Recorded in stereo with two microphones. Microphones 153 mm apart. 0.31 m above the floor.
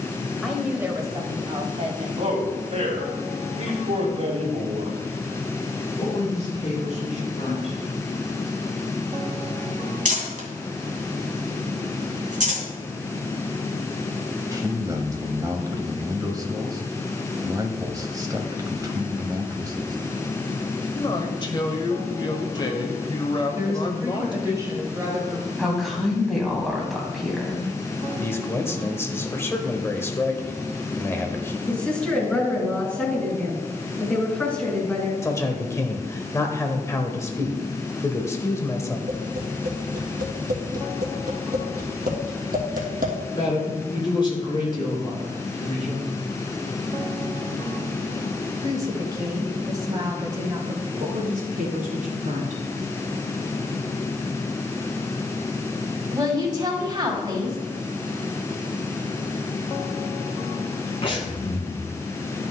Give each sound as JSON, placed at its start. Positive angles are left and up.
{"t": 0.4, "sound": "a woman speaking", "side_deg": 0, "distance_m": 1.2}
{"t": 2.2, "sound": "a man speaking", "side_deg": -55, "distance_m": 2.5}
{"t": 6.0, "sound": "a woman speaking", "side_deg": 40, "distance_m": 3.5}
{"t": 10.1, "sound": "crumpling", "side_deg": -60, "distance_m": 2.0}
{"t": 14.5, "sound": "a man speaking", "side_deg": -25, "distance_m": 1.2}
{"t": 20.8, "sound": "a man speaking", "side_deg": 30, "distance_m": 1.2}
{"t": 23.6, "sound": "a woman speaking", "side_deg": -20, "distance_m": 1.4}
{"t": 25.6, "sound": "a woman speaking", "side_deg": 0, "distance_m": 2.0}
{"t": 28.2, "sound": "a man speaking", "side_deg": 15, "distance_m": 0.9}
{"t": 31.7, "sound": "a woman speaking", "side_deg": 10, "distance_m": 2.5}
{"t": 35.2, "sound": "a man speaking", "side_deg": 20, "distance_m": 0.9}
{"t": 39.1, "sound": "tapping", "side_deg": -85, "distance_m": 2.5}
{"t": 43.3, "sound": "a man speaking", "side_deg": 35, "distance_m": 3.5}
{"t": 48.6, "sound": "a woman speaking", "side_deg": -25, "distance_m": 1.5}
{"t": 51.0, "sound": "a woman speaking", "side_deg": -70, "distance_m": 3.0}
{"t": 56.1, "sound": "a woman speaking", "side_deg": -30, "distance_m": 2.5}
{"t": 61.0, "sound": "breathing", "side_deg": 40, "distance_m": 1.3}